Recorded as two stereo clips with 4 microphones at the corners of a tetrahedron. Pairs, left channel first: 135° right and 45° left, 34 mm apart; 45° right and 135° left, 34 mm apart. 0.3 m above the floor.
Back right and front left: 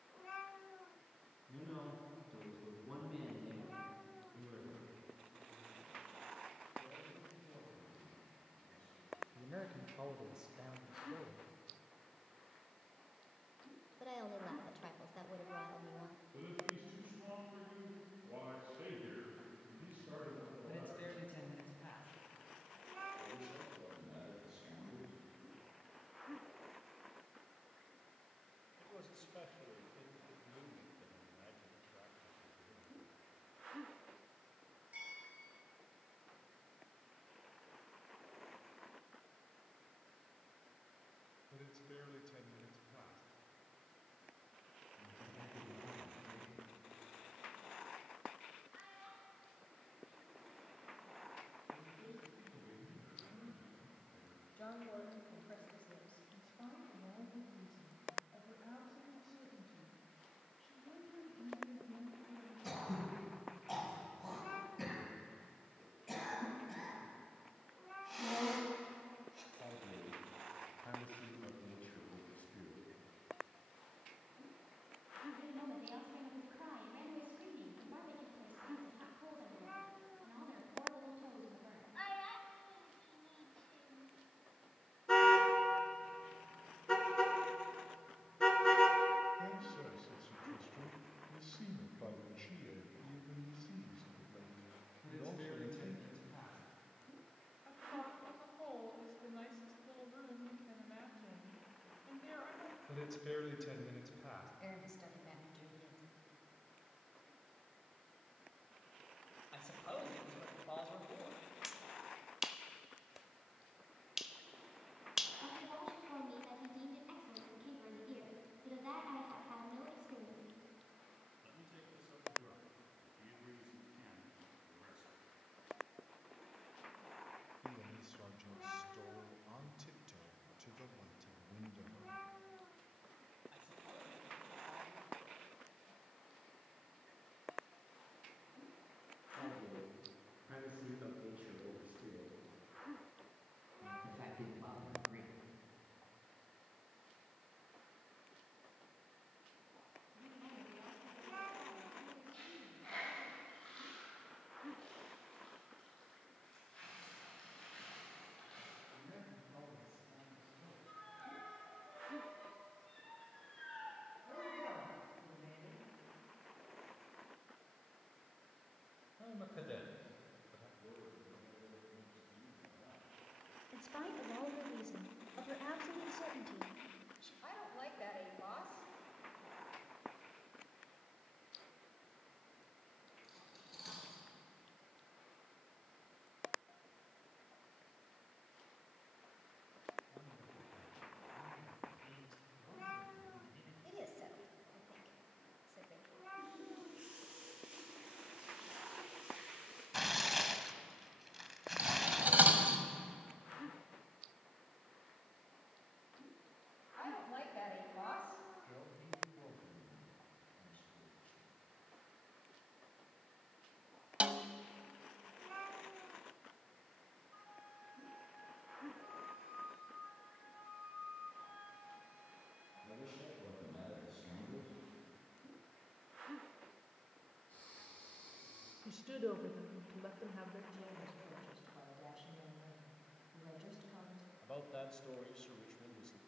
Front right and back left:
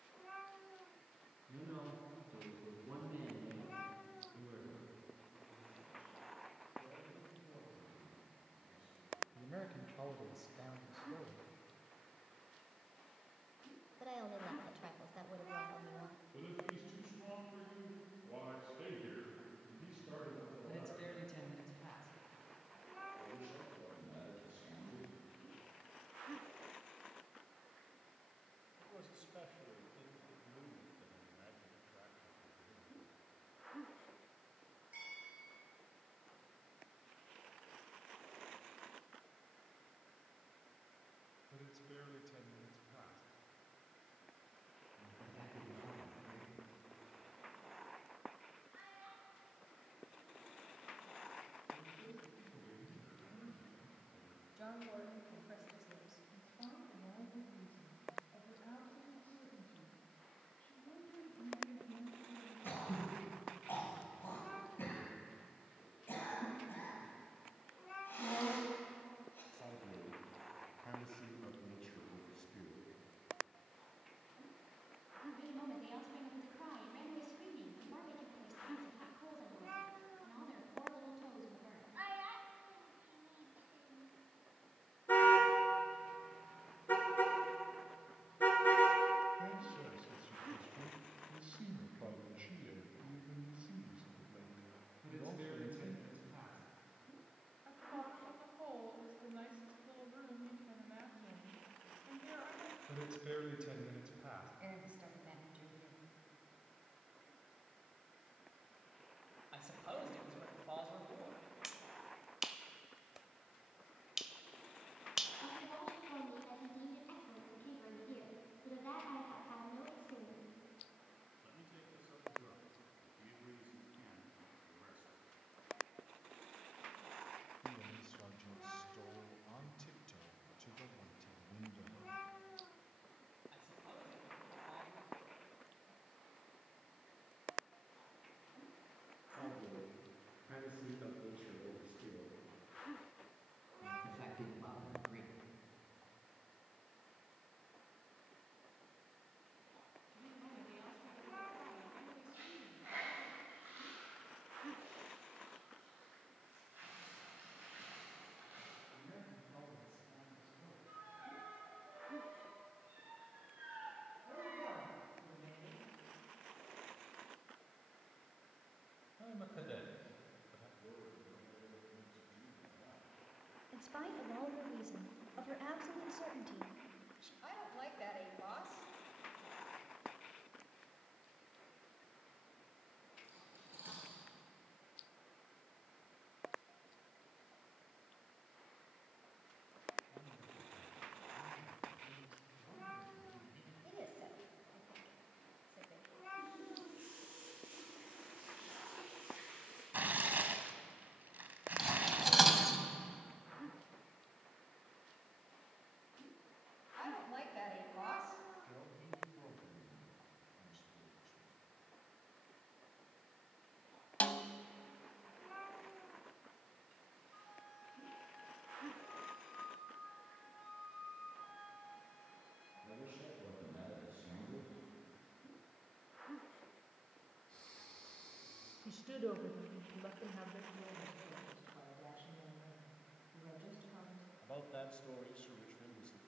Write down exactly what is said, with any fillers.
No, no. So it was one man in the river. The American holidays found in Florida. But I only laugh at trifles that would have riled me up. But if he's too strong for you, why stay here? He started with the But it's barely ten minutes past. I wish I thought it mattered, scoundrel. It was especially intimate movement that the magic attracted to him. But it's barely ten minutes past. John Gordon compressed his lips. In spite of all the reason, of her absolute certainty, she wondered if he had meant to do Probably primacy of nature over spirit. In a moment, they all sprang up with a cry and ran away screaming, and Barbie kicked Claire's pants and hot coals everywhere, and all their poor little toes were burnt. Princess, said Sir Tristram, has seen a private she-egg even diseased of late. But it's barely ten minutes past. A clock on the whole is the nicest little room you can imagine. And there I don't... But it's barely ten minutes past. Aaron was starting back into her kids. I suppose it was what the balls were for. Mister Walsh informed me that he deemed it excellent for capering the ear, but of that I have had no experience. Let me take this up with Darby. If he agrees, he can do the rest. The young sergeant stole on tiptoe to the lighted window. I suppose it was what the balls were for. Probably primacy of nature over spirit. In fact, they probably agree. In a moment, they all sprang up with a cry and ran away screaming. The American holidays found in Florida. Where are you going, little maiden? I'm a cadet. But I've word from the mayor of Nixon's Union on that. In spite of all her reason, of her absolute certainty. I don't like that, eh, boss? Wonderful, Frankie. Wonderful. It's wonderful indeed. It is settled, I think, said Rachel. I don't like that, eh, boss? Tell him the program and support the chief. I wish I thought the matter, scoundrel. He stood over them to let them have their chance. Poor erstwhile dashing young man, who had just caught... About that story, Sir Richmond is the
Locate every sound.
1.5 s a woman speaking: 150° left, 2.5 m; by 6.1 s 95° left, 4.5 m
6.8 s a man speaking: 155° left, 7 m
9.3 s a man speaking: 60° left, 0.9 m
14.0 s a woman speaking: 145° left, 0.9 m
16.3 s a man speaking: 75° left, 6.5 m
20.7 s a man speaking: 115° right, 2.5 m
23.2 s a man speaking: 110° left, 6.5 m
28.8 s a man speaking: 165° left, 1.5 m
34.9 s a bell: 85° left, 5 m
41.5 s a man speaking: 140° right, 1.0 m
45.0 s a man speaking: 155° left, 6 m
48.7 s a child speaking: 95° left, 3.5 m
51.7 s a man speaking: 55° left, 7 m
54.6 s a woman speaking: 160° right, 1.8 m
56.3 s a woman speaking: 55° right, 1.8 m
62.6 s throat clearing: 55° right, 5 m
69.5 s a man speaking: 115° right, 1.7 m
75.3 s a woman speaking: 50° left, 1.8 m
82.0 s a child speaking: 155° left, 1.3 m
85.1 s a car horn: 70° right, 2 m
89.4 s a man speaking: 160° left, 1.5 m
95.0 s a man speaking: 165° left, 2.5 m
97.7 s a woman speaking: 150° left, 1.7 m
102.9 s a man speaking: 135° left, 1.6 m
104.6 s a woman speaking: 145° left, 1.8 m
109.5 s a man speaking: 175° left, 1.7 m
111.6 s a finger snap: 95° left, 0.7 m
115.4 s a woman speaking: 20° right, 3 m
121.4 s a man speaking: 100° left, 2.5 m
127.6 s a man speaking: 5° right, 0.9 m
133.5 s a man speaking: 85° left, 1.8 m
139.3 s a man speaking: 85° left, 3.5 m
143.8 s a man speaking: 55° left, 2.5 m
150.1 s a woman speaking: 75° left, 3 m
152.3 s a dropped coin: 160° left, 6 m
158.9 s a man speaking: 105° left, 5 m
160.9 s a violin: 150° left, 3 m
164.2 s a man speaking: 145° left, 6 m
169.2 s a man speaking: 100° right, 1.3 m
170.8 s a man speaking: 135° right, 5 m
173.7 s a woman speaking: 170° left, 1.0 m
177.4 s a woman speaking: 135° right, 1.5 m
183.2 s cutlery clinking: 130° left, 3 m
190.1 s a man speaking: 160° left, 1.9 m
193.8 s a woman speaking: 125° left, 1.6 m
196.4 s a running tap: 100° left, 5 m
199.9 s tearing paper: 125° left, 0.7 m
201.8 s cutlery clinking: 55° left, 1.0 m
207.0 s a woman speaking: 130° right, 1.5 m
208.6 s a man speaking: 140° right, 2 m
214.2 s a snare drum: 10° right, 0.5 m
217.3 s a flute: 65° left, 3 m
222.8 s a man speaking: 145° left, 2.5 m
227.5 s breathing: 110° right, 4 m
228.8 s a woman speaking: 80° left, 0.8 m
230.7 s a woman speaking: 115° left, 2.5 m
234.4 s a man speaking: 80° right, 1.1 m